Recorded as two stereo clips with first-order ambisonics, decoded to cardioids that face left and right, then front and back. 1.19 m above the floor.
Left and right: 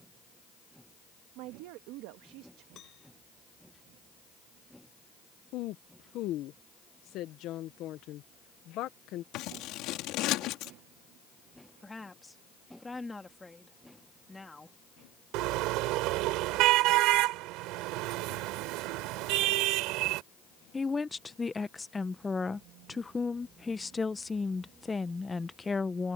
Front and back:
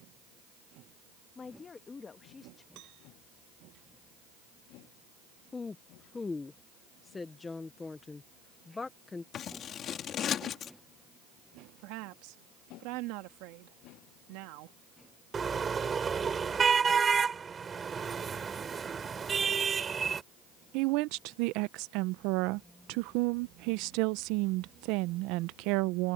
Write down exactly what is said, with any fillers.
My dear Udo, she's... Pooh, pooh, said John Thornton. Buck can... Perhaps, but I'm not afraid. Now. He went to the ex-emperor, to whom he still seemed thin and careworn.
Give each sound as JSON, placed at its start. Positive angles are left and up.
{"t": 1.4, "sound": "a woman speaking", "azimuth_deg": -70}
{"t": 2.8, "sound": "a piano", "azimuth_deg": 145}
{"t": 5.5, "sound": "a woman speaking", "azimuth_deg": 75}
{"t": 9.3, "sound": "scissors", "azimuth_deg": 55}
{"t": 11.8, "sound": "a woman speaking", "azimuth_deg": 175}
{"t": 15.3, "sound": "a car horn", "azimuth_deg": -110}
{"t": 20.7, "sound": "a woman speaking", "azimuth_deg": 170}